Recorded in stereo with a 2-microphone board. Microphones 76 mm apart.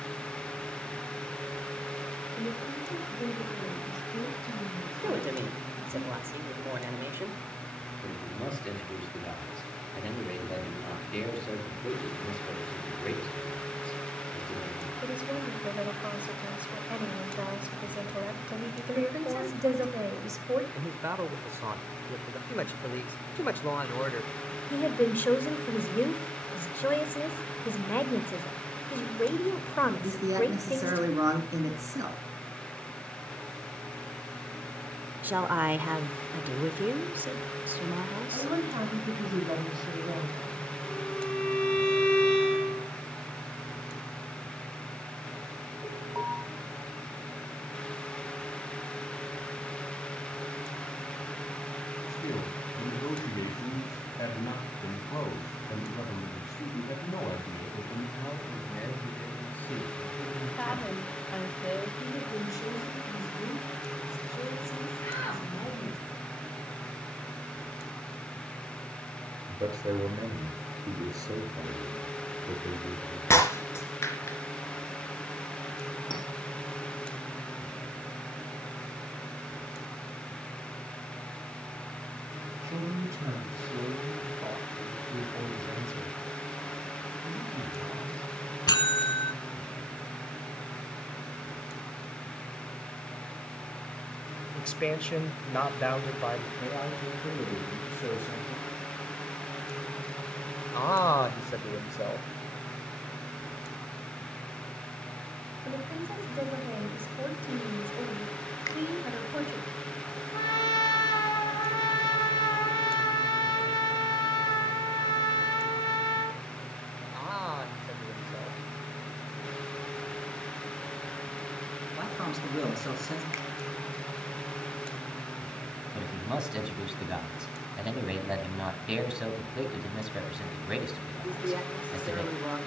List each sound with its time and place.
2.4 s a woman speaking: 30° left (ahead or behind), 8.5 m; by 6.0 s 65° left (ahead or behind), 10.5 m
5.0 s a woman speaking: 35° right (ahead or behind), 1.6 m
8.0 s a man speaking: 20° left (ahead or behind), 6.5 m
15.0 s a woman speaking: 20° right (ahead or behind), 1.8 m
18.9 s a woman speaking: 45° right (ahead or behind), 1.9 m
20.7 s a man speaking: 35° right (ahead or behind), 1.0 m
22.5 s a woman speaking: 25° left (ahead or behind), 0.8 m
24.7 s a woman speaking: 25° left (ahead or behind), 1.1 m
30.0 s a man speaking: 45° right (ahead or behind), 3.5 m
35.2 s a woman speaking: 25° right (ahead or behind), 0.9 m
38.3 s a woman speaking: 65° right (ahead or behind), 4 m
40.8 s a violin: 15° left (ahead or behind), 6.5 m
45.8 s an alarm: 15° right (ahead or behind), 3.5 m
52.1 s a man speaking: 55° left (ahead or behind), 2.5 m
58.1 s a man speaking: 20° left (ahead or behind), 2.5 m
60.6 s a woman speaking: 10° left (ahead or behind), 1.5 m
62.0 s a woman speaking: 55° left (ahead or behind), 5.5 m
65.0 s a shout: 35° left (ahead or behind), 7.5 m
69.5 s a man speaking: 55° right (ahead or behind), 5 m
73.3 s breaking glass: 35° left (ahead or behind), 3 m
76.1 s a clink: 85° left, 7 m
82.6 s a man speaking: 40° right (ahead or behind), 8.5 m
88.7 s a bell: 60° left (ahead or behind), 1.4 m
94.5 s a man speaking: 15° left (ahead or behind), 1.2 m
96.6 s a man speaking: 30° left (ahead or behind), 1.9 m
100.7 s a man speaking: 45° left (ahead or behind), 1.3 m
105.7 s a woman speaking: 30° right (ahead or behind), 3 m
108.7 s a finger snap: 55° left (ahead or behind), 2.5 m
110.3 s a trumpet: 65° left (ahead or behind), 3 m
117.1 s a man speaking: 10° right (ahead or behind), 1.5 m
122.0 s a man speaking: centre (ahead or behind), 3.5 m
123.3 s a finger snap: 45° right (ahead or behind), 3.5 m
125.9 s a man speaking: 15° right (ahead or behind), 3 m
131.2 s a man speaking: 25° right (ahead or behind), 1.5 m